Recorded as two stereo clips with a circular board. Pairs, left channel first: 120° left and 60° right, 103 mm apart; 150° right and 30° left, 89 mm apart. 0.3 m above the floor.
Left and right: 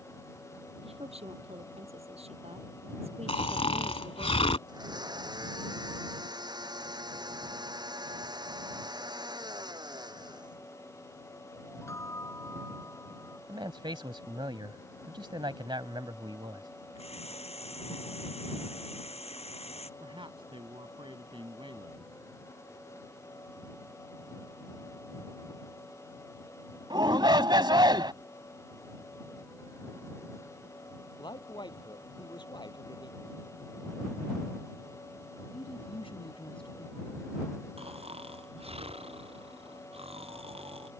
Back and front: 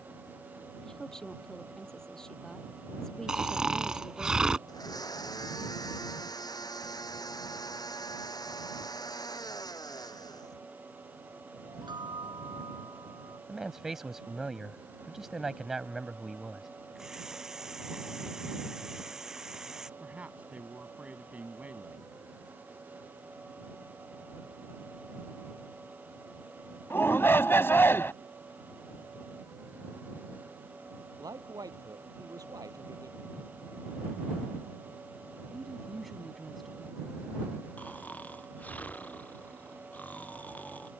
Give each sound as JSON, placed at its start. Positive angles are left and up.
{"t": 0.8, "sound": "a woman speaking", "azimuth_deg": -65}
{"t": 3.3, "sound": "snoring", "azimuth_deg": 110}
{"t": 4.7, "sound": "a blender", "azimuth_deg": -105}
{"t": 11.7, "sound": "a chime", "azimuth_deg": 60}
{"t": 13.5, "sound": "a man speaking", "azimuth_deg": -55}
{"t": 16.9, "sound": "a running tap", "azimuth_deg": 115}
{"t": 20.0, "sound": "a woman speaking", "azimuth_deg": -45}
{"t": 26.9, "sound": "a shout", "azimuth_deg": -90}
{"t": 31.2, "sound": "a man speaking", "azimuth_deg": 75}
{"t": 35.5, "sound": "a woman speaking", "azimuth_deg": 120}
{"t": 37.8, "sound": "snoring", "azimuth_deg": -80}